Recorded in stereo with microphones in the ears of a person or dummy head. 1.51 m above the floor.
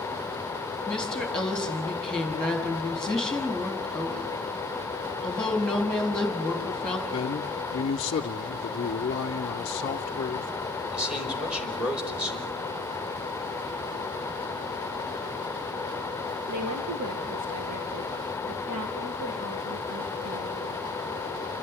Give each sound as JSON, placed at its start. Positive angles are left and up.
{"t": 0.9, "sound": "a woman speaking", "side_deg": 5, "distance_m": 3.5}
{"t": 7.1, "sound": "a man speaking", "side_deg": 25, "distance_m": 0.5}
{"t": 10.9, "sound": "a man speaking", "side_deg": -10, "distance_m": 3.5}
{"t": 16.5, "sound": "a woman speaking", "side_deg": -85, "distance_m": 3.0}